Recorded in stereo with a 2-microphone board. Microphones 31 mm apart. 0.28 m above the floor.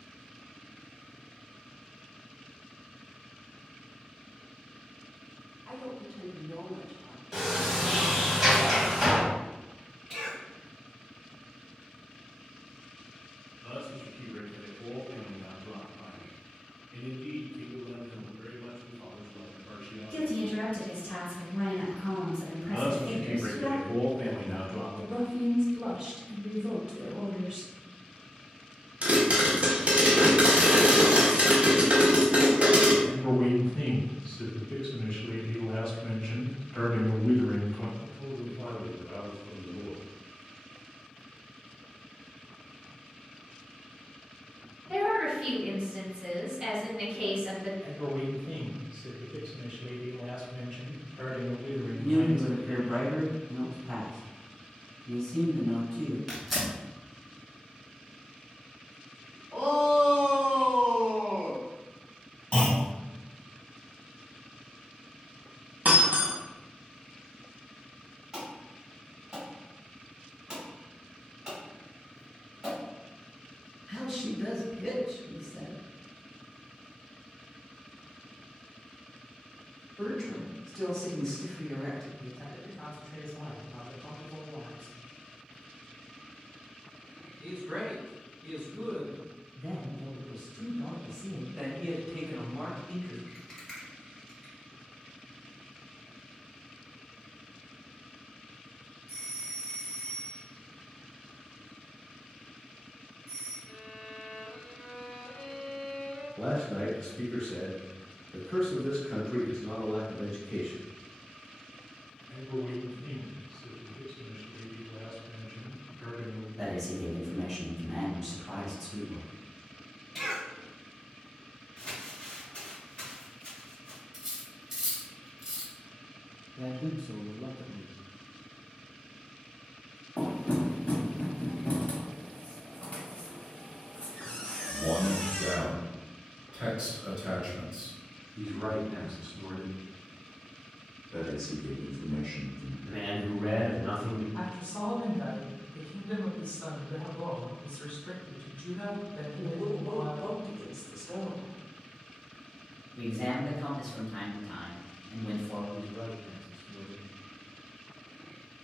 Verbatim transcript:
I don't pretend to know much about Thus is the key written that all family now brought by me. And indeed, King Eleven was very much the father's love and partiality. Guilty interrupted his task of running up columns of impressive figures. Thus was the key written that all family now dropped. The ruffians blushed and revoked their orders. Overweight things, said the fix initially he last mentioned, guarding the withering content. Told them finally that I was from the Lord. There are a few instances, as in the case of the overweight things, said the fix initially he last mentioned, guarding the withering content. Knew would appear brighter, notes passed. You seem to know too. She does pitch, he said. Bertram, still sitting stiffly erect, he attempted to concentrate his mind on the comfortable lines. He's great. He is good. Then, though it was too dark to see him, that he had taken a marked interest. Last night, the speaker said, the curse of this country is not a lack of education. That is, he gave information to man who surprised his people. That did so reluctantly. One down. Text attachments. He's right, Nexus snorted. That is, he gave information. The man who read and nothing. After Solomon died, the kingdom of his son Rehoboam was restricted to Judah, Benjamin, and Moab against the stone. We examined the compass from time to time and went forward with right.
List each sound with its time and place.
5.7 s a woman speaking: 15° left (ahead or behind), 1.3 m; by 7.2 s 25° right (ahead or behind), 1.3 m
7.3 s a sliding door: 5° right (ahead or behind), 1.0 m
10.1 s a cough: 15° left (ahead or behind), 1.7 m
13.6 s a man speaking: centre (ahead or behind), 1.4 m
20.1 s a woman speaking: 45° left (ahead or behind), 1.7 m
22.7 s a man speaking: 30° left (ahead or behind), 1.2 m
25.0 s a woman speaking: 25° right (ahead or behind), 1.1 m
29.0 s a pop: 45° right (ahead or behind), 0.7 m
33.0 s a man speaking: 25° left (ahead or behind), 1.4 m
38.0 s a man speaking: 35° left (ahead or behind), 1.3 m
44.9 s a woman speaking: 35° right (ahead or behind), 1.8 m
47.8 s a man speaking: 25° right (ahead or behind), 1.1 m
52.0 s a man speaking: 20° left (ahead or behind), 1.0 m
56.3 s tearing paper: centre (ahead or behind), 0.8 m
59.5 s a shout: 35° right (ahead or behind), 1.2 m
62.5 s a clunk: 35° left (ahead or behind), 1.5 m
65.8 s breaking glass: 70° right (ahead or behind), 0.8 m
68.3 s an alarm: 15° right (ahead or behind), 1.4 m
73.9 s a woman speaking: centre (ahead or behind), 1.5 m
80.0 s a woman speaking: 15° left (ahead or behind), 1.0 m
82.2 s a man speaking: 30° left (ahead or behind), 1.3 m
87.4 s a man speaking: 35° right (ahead or behind), 1.7 m
89.5 s a man speaking: 5° left (ahead or behind), 1.2 m
91.5 s a man speaking: 30° right (ahead or behind), 1.5 m
93.3 s a rattle: 10° left (ahead or behind), 1.4 m
99.1 s a doorbell: 20° right (ahead or behind), 1.6 m
103.7 s a violin: 5° left (ahead or behind), 1.7 m
106.4 s a man speaking: 10° left (ahead or behind), 1.2 m
112.3 s a man speaking: 5° left (ahead or behind), 1.8 m
116.6 s a man speaking: 5° right (ahead or behind), 1.5 m
120.2 s a cough: 10° left (ahead or behind), 0.9 m
121.8 s crumpling: 35° left (ahead or behind), 1.8 m
124.1 s cutlery clinking: 15° right (ahead or behind), 0.6 m
126.6 s a man speaking: centre (ahead or behind), 0.9 m
130.2 s knocking: 45° left (ahead or behind), 0.9 m
134.7 s a man speaking: 30° right (ahead or behind), 1.0 m
138.3 s a man speaking: 25° right (ahead or behind), 1.3 m
141.1 s a man speaking: 15° left (ahead or behind), 1.5 m
142.8 s a man speaking: 10° right (ahead or behind), 1.6 m
144.3 s a woman speaking: 50° left (ahead or behind), 1.3 m
149.3 s a woman speaking: 5° right (ahead or behind), 1.0 m
152.9 s a man speaking: 5° left (ahead or behind), 0.9 m
155.7 s a man speaking: 20° right (ahead or behind), 0.9 m